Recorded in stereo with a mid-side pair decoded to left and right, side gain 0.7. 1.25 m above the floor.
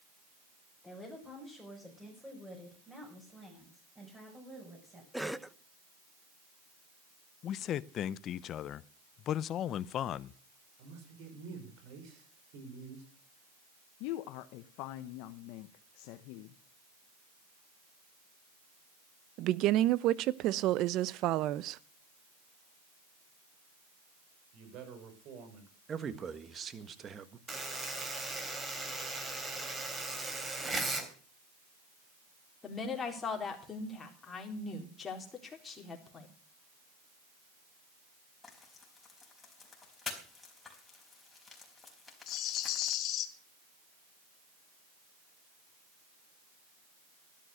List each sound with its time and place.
0.8 s a woman speaking: 5° left, 4.5 m; by 5.0 s 20° right, 7 m
5.1 s a cough: straight ahead, 0.9 m
7.4 s a man speaking: 45° left, 0.6 m
10.8 s a man speaking: 65° right, 6 m
14.0 s a woman speaking: 65° left, 0.9 m
19.4 s a woman speaking: 55° right, 0.7 m
24.5 s a man speaking: 55° right, 4.5 m
25.9 s a man speaking: 30° right, 1.5 m
27.5 s a buzzer: 20° right, 3 m
32.6 s a woman speaking: 25° left, 4 m
38.4 s frying: 20° left, 4.5 m
42.3 s a rattle: 55° left, 1.5 m